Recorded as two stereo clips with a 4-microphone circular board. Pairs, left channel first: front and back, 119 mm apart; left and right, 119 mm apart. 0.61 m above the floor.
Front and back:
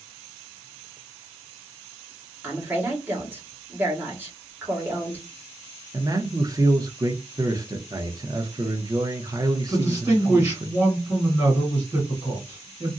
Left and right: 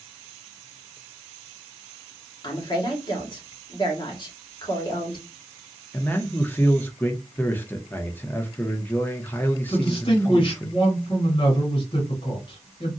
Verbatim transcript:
I'm afraid I don't very much, Corey owned. A man who feels great thirst at night after enjoying highly seasoned... To distinguish one from another was difficult.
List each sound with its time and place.
2.4 s a woman speaking: 110° left, 1.5 m
5.9 s a man speaking: 150° left, 0.8 m
9.7 s a man speaking: 110° left, 1.9 m